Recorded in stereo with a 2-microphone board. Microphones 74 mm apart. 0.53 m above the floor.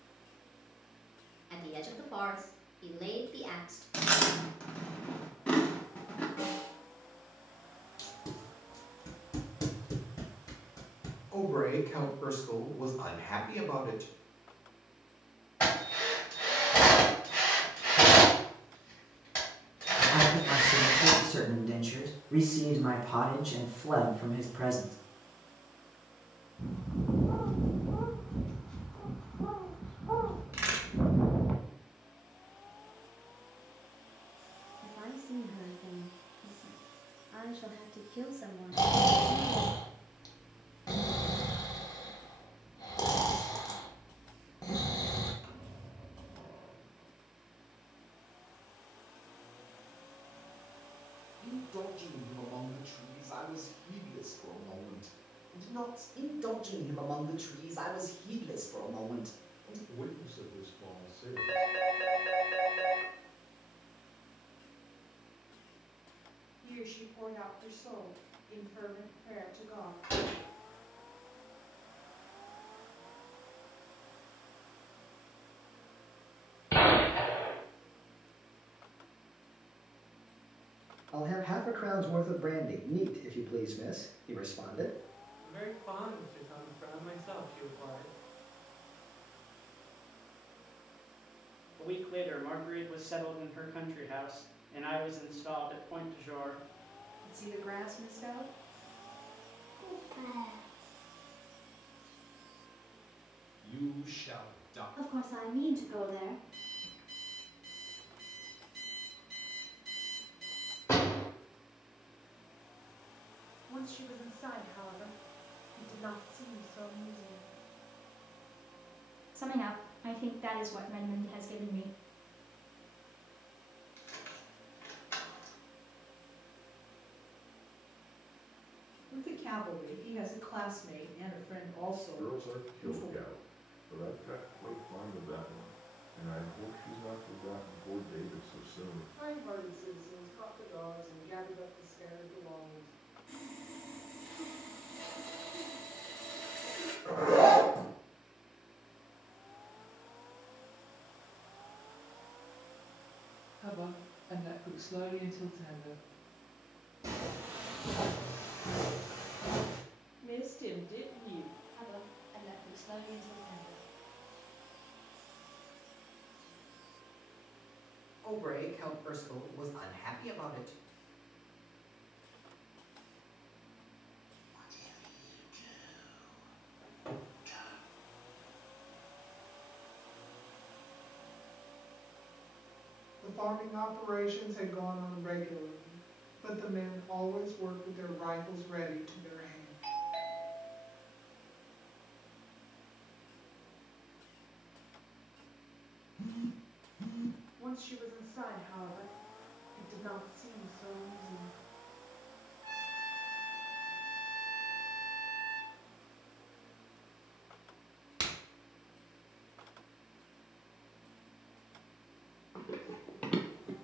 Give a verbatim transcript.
At the edge of the forest, he laid the axe to rest. Obray, Count Erskine, was unhappy about it. I put my signature to certain indentures, resealed my pottage, and fled from his presence. If I see her again, he said, I shall have to kill someone. In dodging him among the trees, I was heedless for a moment. And not in dodging him among the trees, I was heedless for a moment. And witnesses fall sick. Here she poured out her soul in fervent prayer to God. I'll have half a crown's worth of brandy, neat, if you please, miss, he responded. I'm very fond of Chateauneuf brown myself, she replied. A week later, Marguerite was settled in her country house, and I was installed at Pointe du Jour. See the grass, Miss Dove? The grass. You shall die. Of course, I mean to go there. Once she was inside, however, it did not seem so amusing. Summing up, I think that is what Redmond has given me. With the cavalry, he has a classmate and a friend also. Girls are killed, Gal, but I've got quite fond of that one. And I hope she's not forgotten poor David so soon. Kind-hearted citizens caught the dogs and gathered up the scattered belongings. Cover and let cook slowly until tender. Missed him, didn't you? Cover and let cook slowly until tender. Obray, Count Erskine, was unhappy about it. Whatever you do, don't. The farming operations had gone on regularly, but the men always worked with their rifles ready to their hands. Once she was inside, however, it did not seem so amusing.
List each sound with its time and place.
1.5 s a woman speaking: 5° left (ahead or behind), 0.7 m
3.9 s chewing: 20° left (ahead or behind), 0.5 m
6.4 s a snare drum: 35° left (ahead or behind), 1.2 m
8.0 s tape being pulled: 55° left (ahead or behind), 0.9 m
11.3 s a man speaking: 35° left (ahead or behind), 0.8 m
15.6 s a drill: 25° left (ahead or behind), 1.9 m
20.1 s a man speaking: 5° right (ahead or behind), 1.4 m
26.6 s a bird: 10° left (ahead or behind), 0.7 m
30.5 s a crack: 35° right (ahead or behind), 0.8 m
34.8 s a woman speaking: 15° right (ahead or behind), 0.7 m
38.7 s snoring: 60° left (ahead or behind), 0.5 m
45.4 s a squeak: 35° right (ahead or behind), 1.1 m
51.4 s a man speaking: 25° right (ahead or behind), 1.4 m
56.1 s a man speaking: 15° right (ahead or behind), 1.4 m
59.9 s a man speaking: 45° left (ahead or behind), 1.9 m
61.4 s a phone ringing: 5° right (ahead or behind), 0.8 m
66.6 s a woman speaking: 50° left (ahead or behind), 1.8 m
70.0 s a door slam: 30° left (ahead or behind), 1.6 m
76.7 s a gunshot: 45° left (ahead or behind), 0.8 m
81.1 s a man speaking: 15° right (ahead or behind), 0.7 m
85.4 s a man speaking: 10° left (ahead or behind), 0.7 m
91.8 s a man speaking: 5° right (ahead or behind), 0.8 m
97.2 s a woman speaking: 10° right (ahead or behind), 1.4 m
99.8 s a child speaking: 50° right (ahead or behind), 0.7 m
103.6 s a man speaking: 10° left (ahead or behind), 1.7 m
105.0 s a woman speaking: 40° right (ahead or behind), 1.2 m
106.5 s an alarm clock: 5° left (ahead or behind), 1.5 m
110.9 s a door slam: 35° left (ahead or behind), 1.5 m
113.7 s a woman speaking: 20° left (ahead or behind), 0.8 m
119.3 s a woman speaking: 25° right (ahead or behind), 0.7 m
124.0 s keys jangling: 35° left (ahead or behind), 0.7 m
129.1 s a woman speaking: 20° right (ahead or behind), 1.4 m
132.2 s a man speaking: 30° left (ahead or behind), 2.0 m
139.2 s a woman speaking: 25° left (ahead or behind), 1.5 m
143.3 s sawing: 10° left (ahead or behind), 0.9 m
147.1 s a zipper: 35° left (ahead or behind), 1.7 m
153.6 s a woman speaking: 45° left (ahead or behind), 1.6 m
157.0 s footsteps: 50° right (ahead or behind), 0.8 m; by 159.8 s 60° left (ahead or behind), 1.7 m
160.2 s a woman speaking: 30° left (ahead or behind), 0.7 m
161.7 s a woman speaking: 10° left (ahead or behind), 1.8 m
168.2 s a man speaking: 35° left (ahead or behind), 1.8 m
174.5 s whispering: 35° left (ahead or behind), 2.0 m
176.8 s a cupboard door: 5° left (ahead or behind), 1.6 m
183.2 s a woman speaking: centre (ahead or behind), 1.1 m
189.8 s a doorbell: 15° right (ahead or behind), 1.3 m
196.2 s a phone buzzing: 40° left (ahead or behind), 0.5 m
197.6 s a woman speaking: 25° right (ahead or behind), 1.1 m
202.6 s a trumpet: 60° right (ahead or behind), 0.8 m
208.2 s a crack: 75° right (ahead or behind), 0.8 m
212.6 s running footsteps: 50° left (ahead or behind), 0.8 m; by 213.8 s 25° right (ahead or behind), 0.7 m